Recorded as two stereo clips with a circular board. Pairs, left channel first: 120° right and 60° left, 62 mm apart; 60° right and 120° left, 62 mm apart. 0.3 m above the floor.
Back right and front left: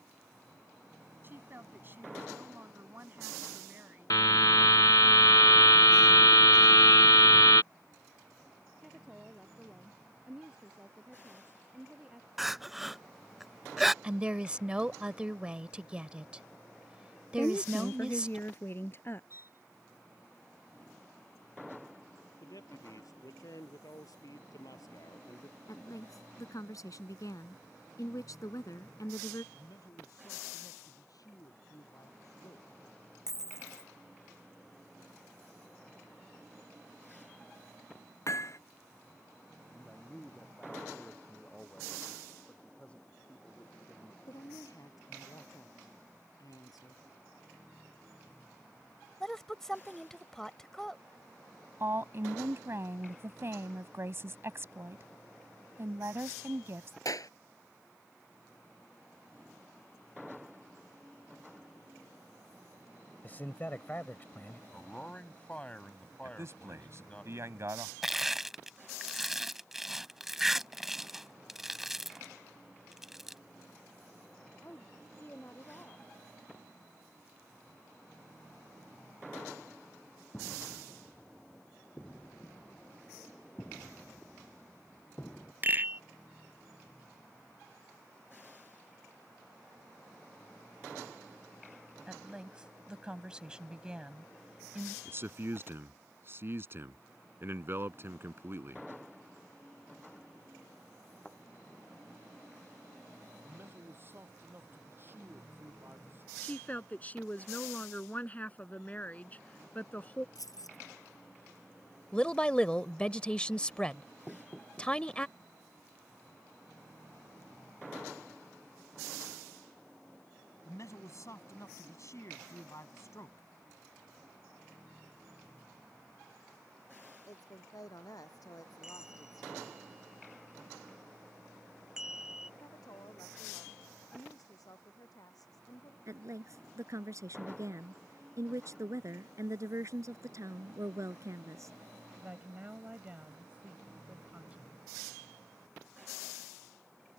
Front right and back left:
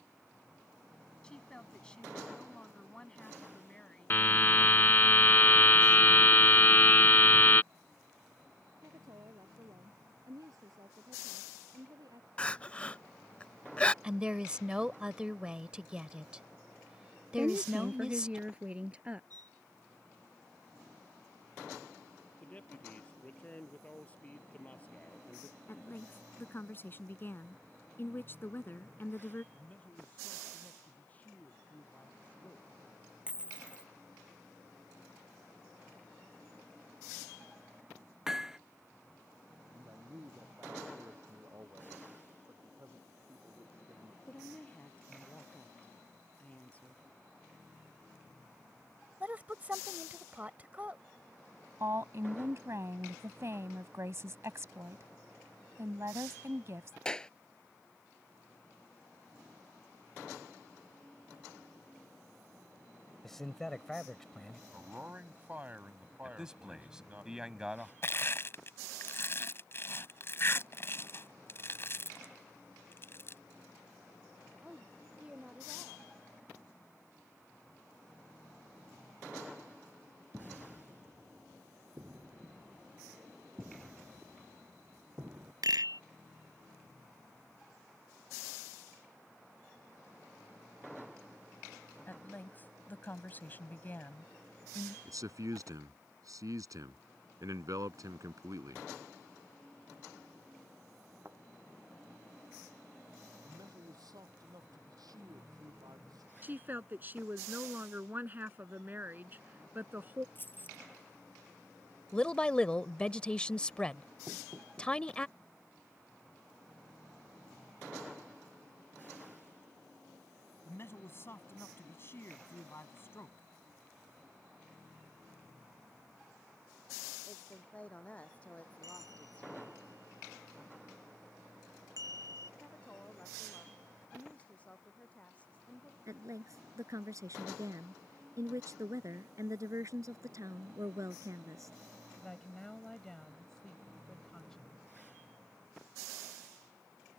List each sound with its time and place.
1.2 s a woman speaking: 15° left
4.1 s a buzzer: 115° right
8.8 s a woman speaking: 135° left
12.4 s crying: 20° right
14.0 s a woman speaking: 80° left
17.4 s a woman speaking: 170° right
19.3 s a violin: 110° left
22.4 s a man speaking: 125° right
25.7 s a woman speaking: 115° right
29.5 s a man speaking: 125° right
33.3 s a dropped coin: 50° left
38.3 s hammering: 160° right
39.7 s a man speaking: 170° left
44.3 s a woman speaking: 125° right
49.2 s a woman speaking: 165° left
51.8 s a woman speaking: 95° left
57.0 s a clap: 135° right
63.2 s a man speaking: 135° right
64.7 s a man speaking: 175° left
66.2 s a man speaking: 45° left
68.0 s crushing: 25° right
74.6 s a woman speaking: 170° right
80.3 s footsteps: 175° left; by 85.5 s straight behind
85.6 s a rattle: 120° left
92.1 s a woman speaking: 10° right
95.0 s a man speaking: 105° left
101.2 s a thud: 170° left
103.4 s a man speaking: 110° left
106.4 s a woman speaking: 175° left
110.3 s keys jangling: 115° right
112.1 s a woman speaking: 90° right
114.3 s knocking: 160° left
120.7 s a man speaking: 100° right
127.3 s a woman speaking: 130° right
128.8 s a chime: 140° left
132.6 s a woman speaking: 130° right
136.1 s a woman speaking: 90° left
142.2 s a woman speaking: 15° left